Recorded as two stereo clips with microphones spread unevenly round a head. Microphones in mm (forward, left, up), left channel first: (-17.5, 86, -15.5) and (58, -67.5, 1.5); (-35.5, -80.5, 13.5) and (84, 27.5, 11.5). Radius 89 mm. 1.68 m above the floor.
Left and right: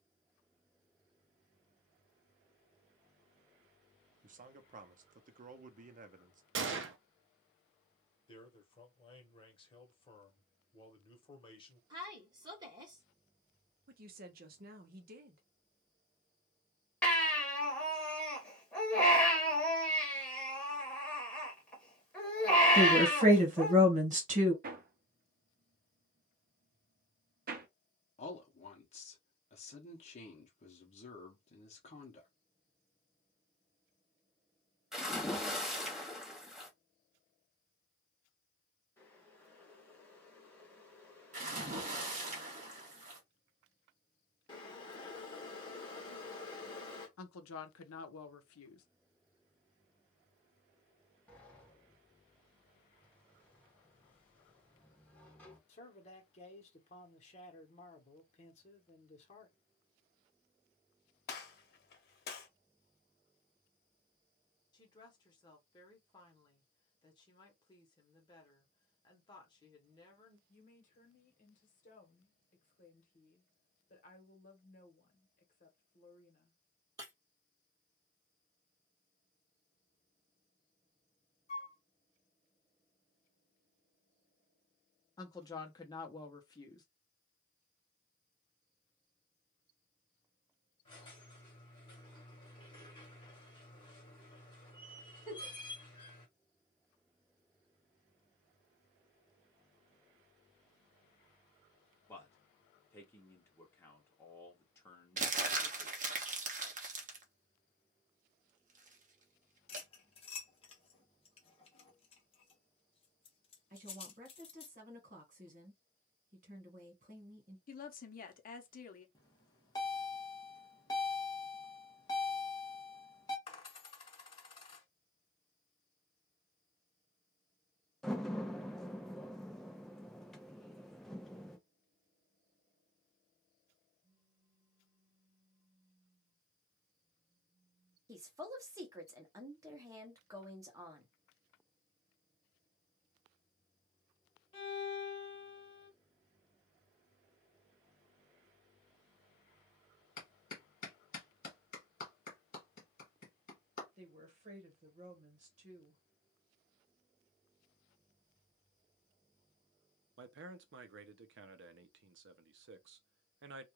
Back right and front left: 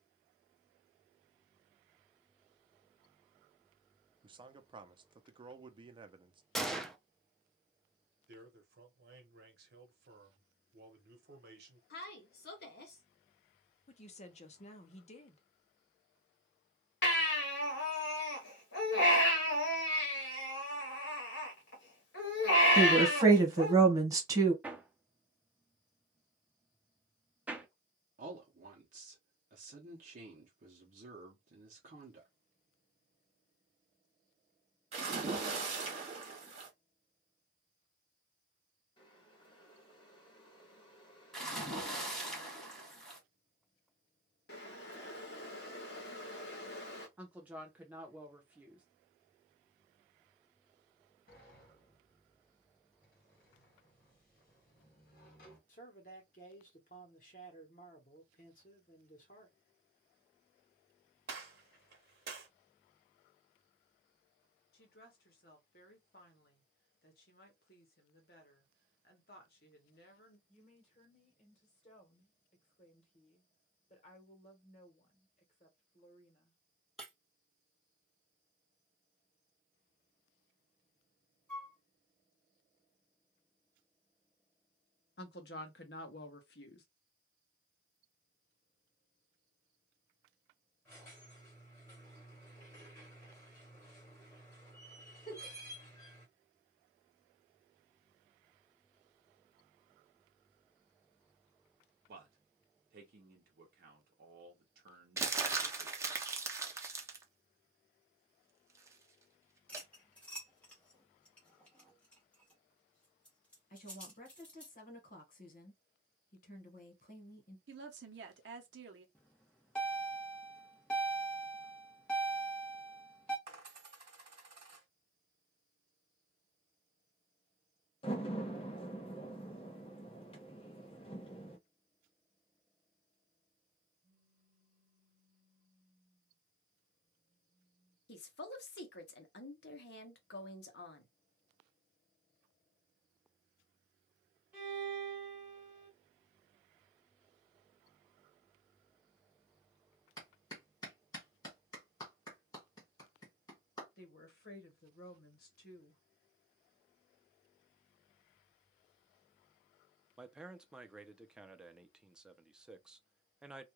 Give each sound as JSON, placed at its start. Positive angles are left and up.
{"t": 4.2, "sound": "a man speaking", "azimuth_deg": -20, "distance_m": 0.6}
{"t": 6.5, "sound": "a gunshot", "azimuth_deg": -50, "distance_m": 0.5}
{"t": 8.3, "sound": "a man speaking", "azimuth_deg": 55, "distance_m": 1.0}
{"t": 11.9, "sound": "a woman speaking", "azimuth_deg": -130, "distance_m": 1.0}
{"t": 13.9, "sound": "a woman speaking", "azimuth_deg": -95, "distance_m": 0.6}
{"t": 17.0, "sound": "a baby crying", "azimuth_deg": -160, "distance_m": 1.0}
{"t": 22.8, "sound": "a woman speaking", "azimuth_deg": -25, "distance_m": 1.3}
{"t": 24.6, "sound": "hammering", "azimuth_deg": -40, "distance_m": 0.6}
{"t": 28.2, "sound": "a man speaking", "azimuth_deg": 70, "distance_m": 0.7}
{"t": 34.9, "sound": "a splash", "azimuth_deg": 15, "distance_m": 1.2}
{"t": 39.0, "sound": "boiling", "azimuth_deg": -165, "distance_m": 1.6}
{"t": 41.3, "sound": "a splash", "azimuth_deg": -50, "distance_m": 1.3}
{"t": 44.5, "sound": "boiling", "azimuth_deg": -175, "distance_m": 0.9}
{"t": 47.2, "sound": "a woman speaking", "azimuth_deg": 125, "distance_m": 0.6}
{"t": 51.3, "sound": "a sliding door", "azimuth_deg": -160, "distance_m": 1.0}
{"t": 55.7, "sound": "a man speaking", "azimuth_deg": 175, "distance_m": 0.9}
{"t": 61.3, "sound": "a gunshot", "azimuth_deg": 85, "distance_m": 0.9}
{"t": 64.7, "sound": "a woman speaking", "azimuth_deg": -175, "distance_m": 0.9}
{"t": 70.5, "sound": "a woman speaking", "azimuth_deg": 165, "distance_m": 1.1}
{"t": 77.0, "sound": "breaking glass", "azimuth_deg": -50, "distance_m": 1.8}
{"t": 81.5, "sound": "a flute", "azimuth_deg": 145, "distance_m": 1.6}
{"t": 85.2, "sound": "a woman speaking", "azimuth_deg": -170, "distance_m": 0.6}
{"t": 90.8, "sound": "a squeak", "azimuth_deg": 165, "distance_m": 1.6}
{"t": 95.3, "sound": "a giggle", "azimuth_deg": -130, "distance_m": 1.4}
{"t": 102.1, "sound": "a man speaking", "azimuth_deg": 40, "distance_m": 0.7}
{"t": 105.2, "sound": "crumpling", "azimuth_deg": -30, "distance_m": 0.7}
{"t": 109.7, "sound": "cutlery clinking", "azimuth_deg": 145, "distance_m": 0.8}
{"t": 113.7, "sound": "a woman speaking", "azimuth_deg": -110, "distance_m": 1.3}
{"t": 117.7, "sound": "a woman speaking", "azimuth_deg": 75, "distance_m": 0.7}
{"t": 119.2, "sound": "a bell", "azimuth_deg": 150, "distance_m": 0.8}
{"t": 123.5, "sound": "a dropped coin", "azimuth_deg": 80, "distance_m": 1.6}
{"t": 128.0, "sound": "a door slam", "azimuth_deg": -150, "distance_m": 0.5}
{"t": 134.0, "sound": "a pop", "azimuth_deg": -25, "distance_m": 1.5}
{"t": 138.1, "sound": "a woman speaking", "azimuth_deg": -135, "distance_m": 0.8}
{"t": 144.5, "sound": "a violin", "azimuth_deg": 105, "distance_m": 1.5}
{"t": 150.2, "sound": "a clap", "azimuth_deg": 155, "distance_m": 1.4}
{"t": 154.0, "sound": "a woman speaking", "azimuth_deg": -115, "distance_m": 1.2}
{"t": 160.2, "sound": "a man speaking", "azimuth_deg": -45, "distance_m": 0.5}